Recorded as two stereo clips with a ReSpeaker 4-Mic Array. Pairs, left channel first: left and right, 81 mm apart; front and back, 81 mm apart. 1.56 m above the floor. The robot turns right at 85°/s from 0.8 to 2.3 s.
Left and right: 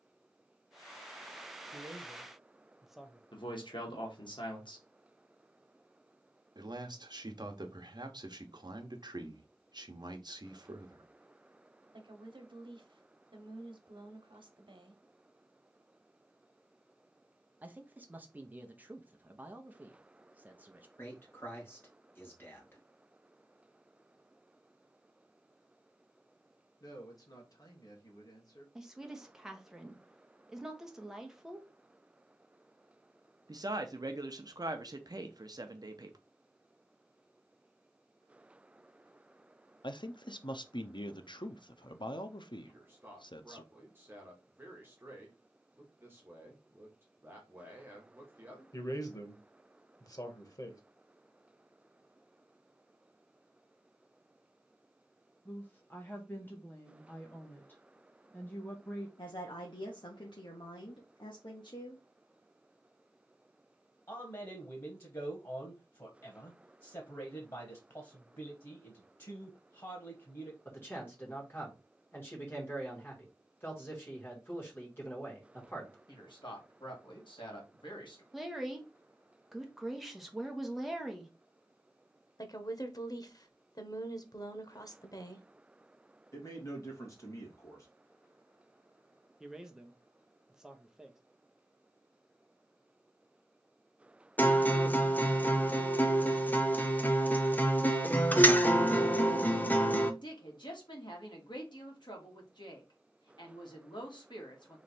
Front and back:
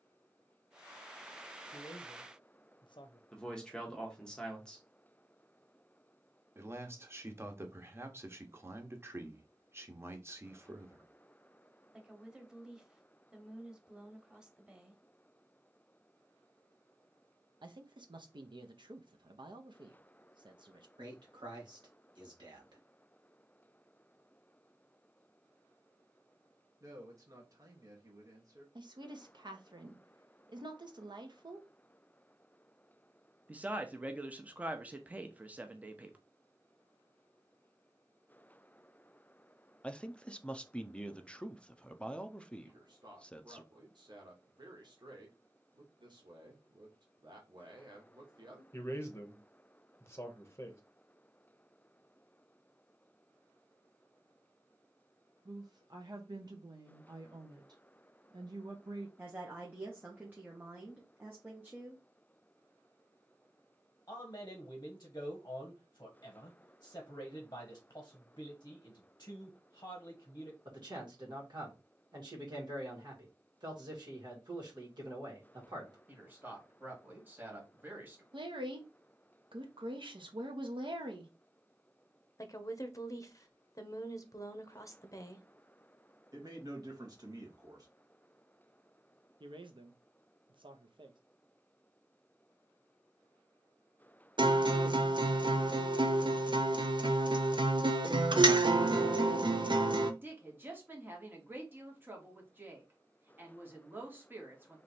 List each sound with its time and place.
1.7 s a man speaking: 50° right, 0.6 m; by 3.2 s 5° right, 0.6 m
3.3 s a man speaking: 80° left, 1.1 m
6.5 s a man speaking: 120° right, 0.9 m
11.9 s a woman speaking: 100° right, 1.1 m
17.6 s a man speaking: 160° right, 0.6 m
21.0 s a man speaking: 155° left, 1.8 m
26.8 s a man speaking: 130° left, 1.6 m
28.8 s a woman speaking: 175° right, 0.9 m
33.5 s a man speaking: 110° right, 0.6 m
39.8 s a man speaking: 75° left, 0.5 m
42.6 s a man speaking: 155° right, 1.2 m
48.7 s a man speaking: 55° left, 1.0 m
55.5 s a woman speaking: 155° left, 0.8 m
59.2 s a woman speaking: 110° left, 0.9 m
64.1 s a man speaking: 45° left, 1.0 m
70.7 s a man speaking: 155° left, 2 m
76.1 s a man speaking: 115° left, 1.9 m
78.3 s a woman speaking: straight behind, 1.1 m
82.4 s a woman speaking: 50° left, 0.8 m
86.3 s a man speaking: 140° left, 1.8 m
89.4 s a man speaking: 175° right, 0.8 m
94.4 s a guitar: 160° left, 0.6 m
100.2 s a woman speaking: 115° left, 1.6 m